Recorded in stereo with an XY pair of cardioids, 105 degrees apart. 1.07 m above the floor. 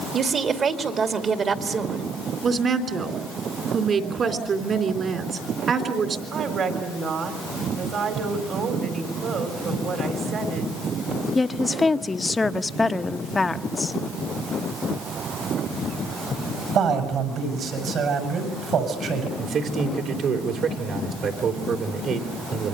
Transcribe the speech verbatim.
You see, if Rachel doesn't give it up soon... Was Mantel, who made quest through many lands, afterwards... I reckon not, as I don't own any clothes but what I sent in. Yet his fancies serve us better than the facts. Fie upon these, said Sir Andrew, false traitor. In sixteen fifty-two it was recognized by Pope Urban the eighth under the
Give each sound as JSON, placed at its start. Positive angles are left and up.
{"t": 0.1, "sound": "a woman speaking", "azimuth_deg": -45, "distance_m": 2.5}
{"t": 2.4, "sound": "a woman speaking", "azimuth_deg": -45, "distance_m": 3.5}
{"t": 6.3, "sound": "a woman speaking", "azimuth_deg": -55, "distance_m": 4.0}
{"t": 11.3, "sound": "a woman speaking", "azimuth_deg": 25, "distance_m": 0.8}
{"t": 16.8, "sound": "a man speaking", "azimuth_deg": -60, "distance_m": 6.5}
{"t": 19.4, "sound": "a man speaking", "azimuth_deg": -60, "distance_m": 3.5}